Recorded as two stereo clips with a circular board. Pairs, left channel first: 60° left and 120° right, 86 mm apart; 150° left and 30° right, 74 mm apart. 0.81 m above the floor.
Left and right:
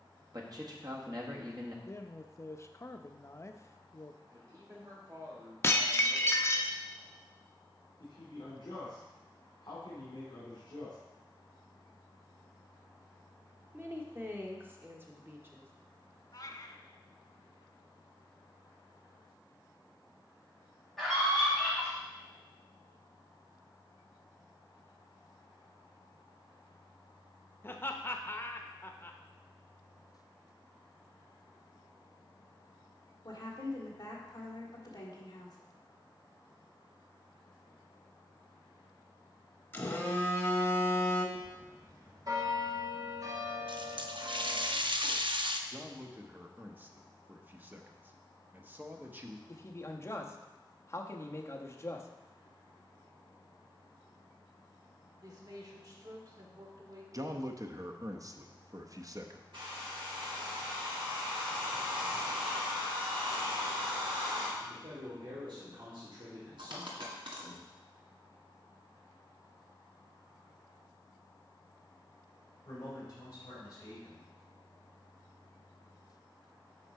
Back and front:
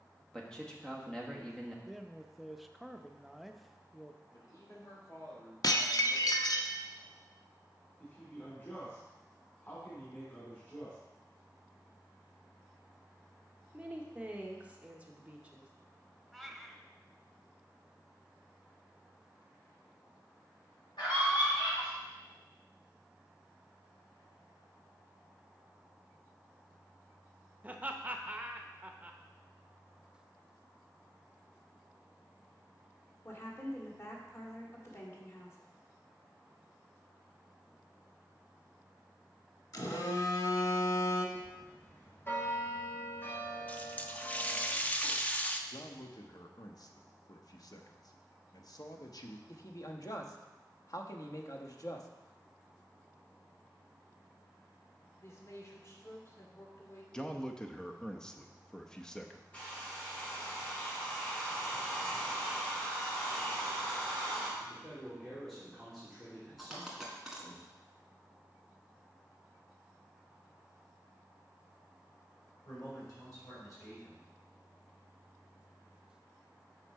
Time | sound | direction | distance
0.3 | a man speaking | 135° right | 1.4 m
1.9 | a man speaking | 60° left | 0.5 m
4.3 | a man speaking | 170° right | 3.5 m
5.6 | dishes clattering | 120° left | 0.7 m
8.0 | a man speaking | 90° left | 3 m
13.7 | a woman speaking | 85° right | 1.1 m
16.3 | a cat meowing | 60° left | 0.7 m
21.0 | a scream | 150° left | 4.5 m
27.6 | laughter | 20° left | 0.7 m
33.2 | a woman speaking | 100° left | 1.7 m
39.7 | a phone buzzing | 125° left | 1.1 m
41.4 | a bell | 155° right | 1.2 m
43.7 | a running tap | 140° right | 0.6 m
45.7 | a man speaking | 175° left | 0.9 m
49.5 | a man speaking | 115° left | 0.9 m
55.2 | a man speaking | 160° right | 1.9 m
57.1 | a man speaking | 135° right | 0.7 m
59.5 | a hair dryer | 140° right | 2.5 m
64.6 | a man speaking | 125° right | 2 m
66.6 | a dropped coin | 115° right | 2.0 m
72.7 | a man speaking | 110° left | 4.5 m